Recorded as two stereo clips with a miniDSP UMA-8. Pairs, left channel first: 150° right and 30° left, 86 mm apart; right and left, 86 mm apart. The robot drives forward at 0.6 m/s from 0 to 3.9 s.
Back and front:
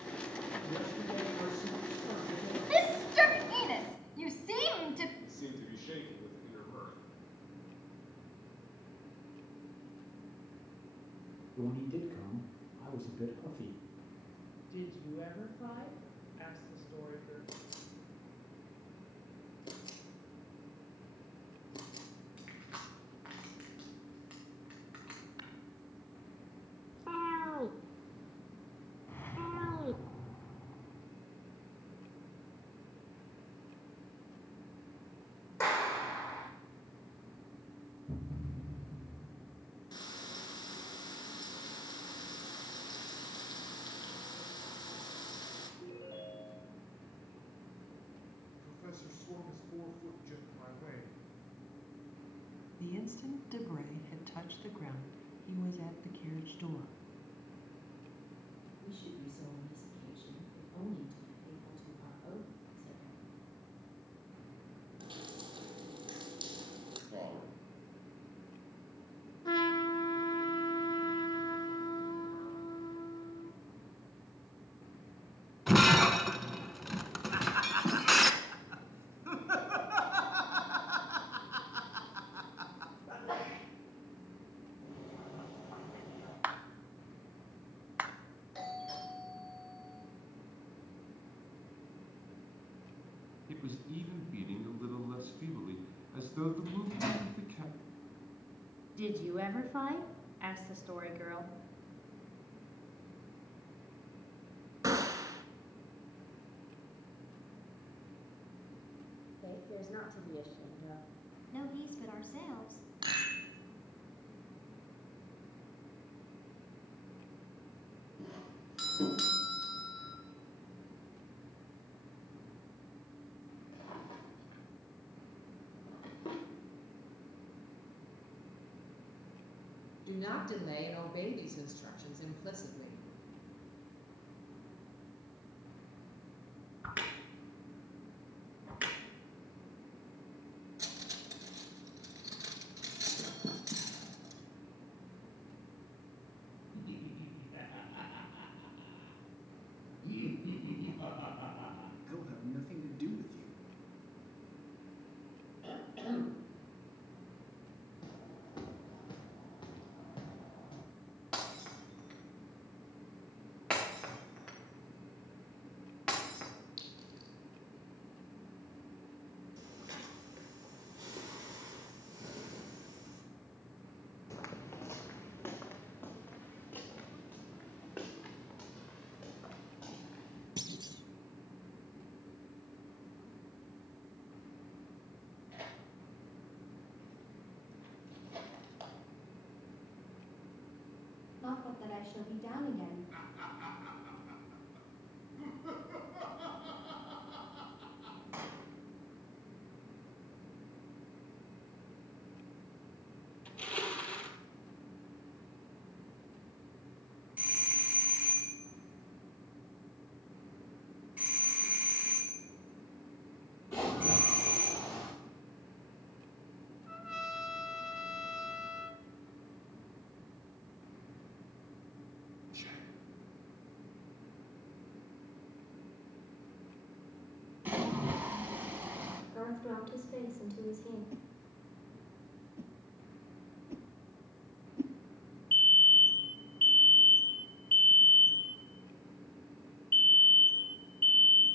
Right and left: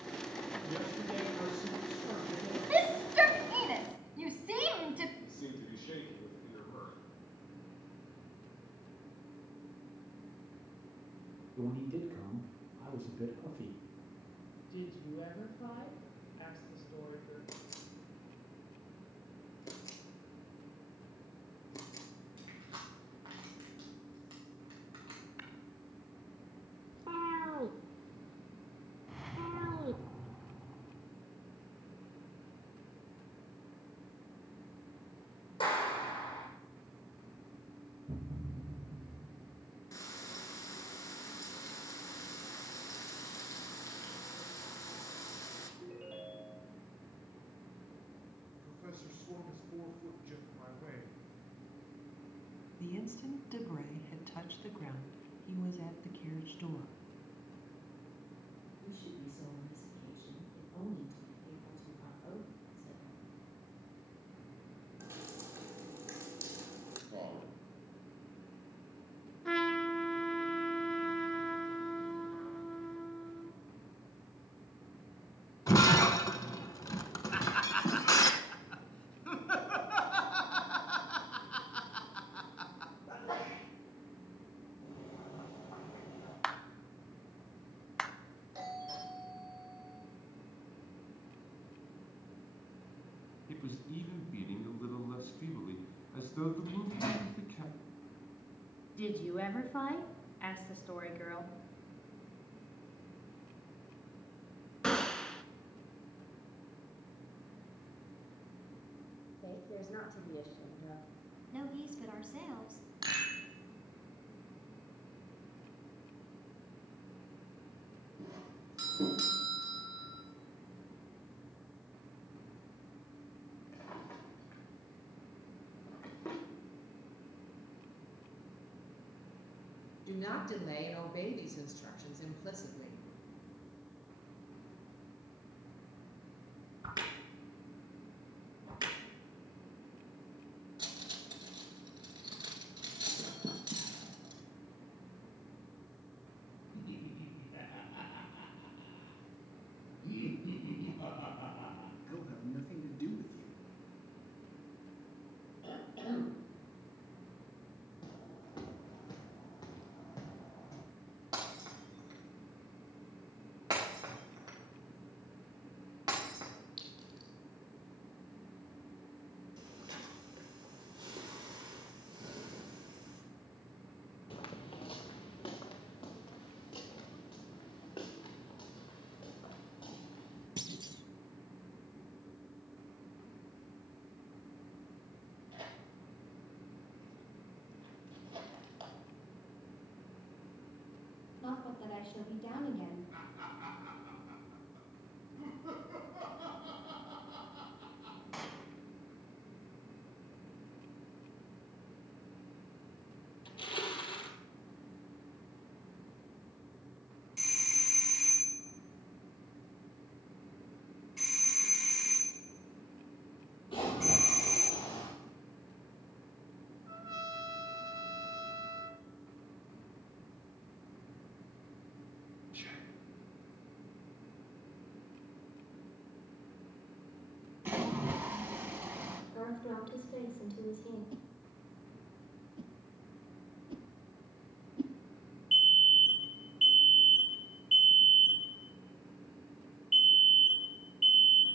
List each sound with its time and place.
0.7 s a man speaking: 165° left, 2.5 m; by 2.6 s 170° left, 3.5 m
2.7 s a shout: 80° left, 1.3 m; by 5.1 s 145° left, 1.5 m
5.2 s a man speaking: 110° right, 8 m
11.6 s a man speaking: 150° left, 5 m
14.7 s a woman speaking: 100° right, 3 m
17.5 s a camera shutter: 135° right, 2.5 m
22.4 s crushing: 105° left, 4 m
25.4 s tapping: 45° left, 2 m
26.9 s a cat meowing: 115° left, 0.9 m
29.1 s a whoosh: 175° left, 0.7 m
35.6 s a clap: 95° right, 6.5 m
38.1 s a thud: 135° left, 4 m
39.9 s frying: 135° right, 1.6 m
45.8 s a ringtone: 165° left, 3 m
48.5 s a man speaking: 155° left, 2.5 m
52.8 s a woman speaking: 120° right, 1.3 m
58.8 s a woman speaking: 145° right, 4.5 m
65.0 s dripping: 35° left, 1.4 m
67.1 s a man speaking: 75° left, 2.5 m
69.5 s a trumpet: 175° right, 0.8 m
75.7 s breaking glass: 60° right, 1.0 m
77.3 s laughter: 20° right, 1.8 m
83.1 s a sneeze: 125° right, 9.5 m
84.8 s boiling: 115° right, 7.5 m
86.4 s a clap: 15° right, 0.9 m
88.5 s a doorbell: 125° left, 4 m
93.5 s a man speaking: 30° right, 2 m
96.7 s a microwave: 115° right, 8.5 m
99.0 s a woman speaking: 30° right, 1.4 m
104.8 s a gunshot: 10° right, 1.0 m
109.4 s a woman speaking: 125° right, 3 m
111.5 s a woman speaking: 155° left, 1.9 m
113.0 s a rattle: 55° left, 2.5 m
118.2 s a doorbell: 115° left, 3.5 m
123.7 s a drawer: 150° right, 4.5 m
130.1 s a woman speaking: 130° right, 2.5 m
136.8 s a crack: 95° left, 2.5 m
140.8 s cutlery clinking: 75° left, 1.7 m
146.7 s laughter: 125° right, 4 m
152.1 s a man speaking: 60° right, 1.8 m
155.6 s a cough: 80° right, 4 m
158.0 s footsteps: 120° right, 4.5 m; by 160.8 s 140° right, 4 m
161.3 s breaking glass: 130° left, 6.5 m
166.8 s a clink: 75° left, 3.5 m
169.6 s breathing: 75° left, 4 m
174.3 s footsteps: 95° right, 0.9 m; by 180.5 s 80° right, 4.5 m
180.6 s a clunk: 60° left, 0.5 m
185.5 s tearing paper: 90° left, 3 m
191.4 s a woman speaking: 90° right, 5 m
193.1 s laughter: 120° left, 3 m
198.3 s a gunshot: straight ahead, 1.1 m
203.4 s crushing: 75° right, 1.3 m
207.4 s a doorbell: 5° left, 1.6 m
213.7 s a splash: 95° right, 6 m
216.9 s a trumpet: 110° left, 0.9 m
222.5 s whispering: 40° left, 1.5 m
227.7 s a splash: 65° left, 1.5 m
229.3 s a woman speaking: 85° right, 4.5 m
231.1 s a whoosh: 90° left, 0.9 m
235.5 s a fire alarm: 175° left, 2 m